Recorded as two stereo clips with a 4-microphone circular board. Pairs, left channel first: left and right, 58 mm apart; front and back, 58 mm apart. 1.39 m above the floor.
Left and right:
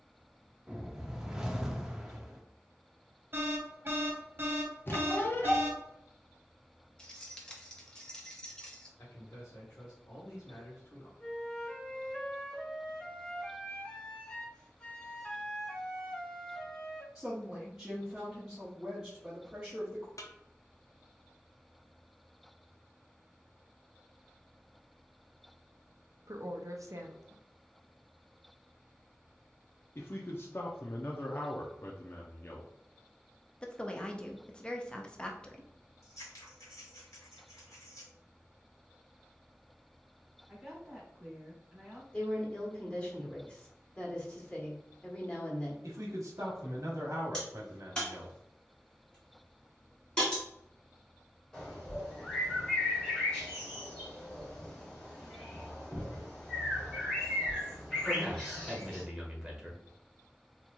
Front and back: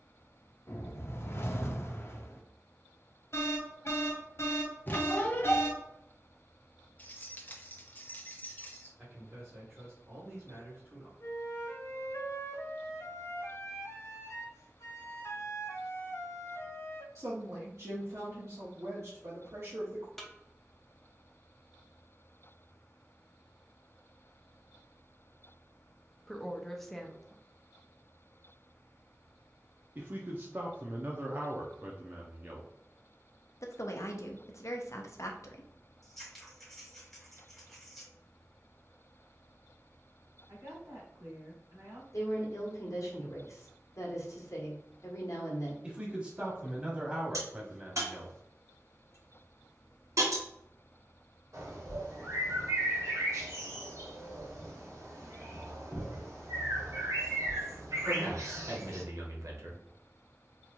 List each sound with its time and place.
0.7 s a whoosh: 15° right, 0.5 m
3.3 s an alarm: 40° right, 1.0 m
4.9 s a squeak: 45° left, 0.6 m
7.0 s keys jangling: 25° left, 0.7 m
9.0 s a man speaking: 130° left, 1.3 m
11.2 s a flute: 20° left, 0.8 m
17.1 s a woman speaking: 170° right, 0.8 m
20.2 s a snare drum: 85° left, 0.6 m
26.3 s a woman speaking: 85° right, 0.6 m
29.9 s a man speaking: 130° left, 0.5 m
33.6 s a woman speaking: 20° left, 0.7 m
36.0 s scissors: 90° left, 1.6 m
40.5 s a woman speaking: straight behind, 2.0 m
42.1 s a woman speaking: 25° left, 1.2 m
45.8 s a man speaking: 110° right, 1.2 m
47.3 s a crack: 165° left, 1.7 m
51.5 s a bird: 165° left, 1.9 m
58.0 s a man speaking: 170° right, 1.2 m